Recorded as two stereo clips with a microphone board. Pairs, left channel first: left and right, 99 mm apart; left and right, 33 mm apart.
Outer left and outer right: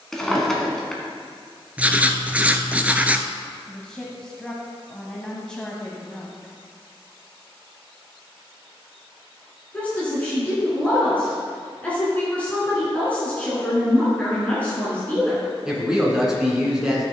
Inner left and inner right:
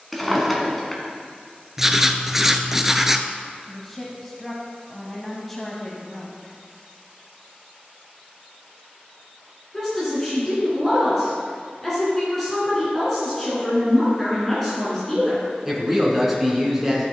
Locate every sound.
0.1 s a drawer: 5° left (ahead or behind), 1.4 m
1.8 s writing: 15° right (ahead or behind), 0.6 m
3.7 s a woman speaking: 10° left (ahead or behind), 1.2 m
9.7 s a woman speaking: 15° left (ahead or behind), 2.5 m
15.7 s a man speaking: 5° right (ahead or behind), 2 m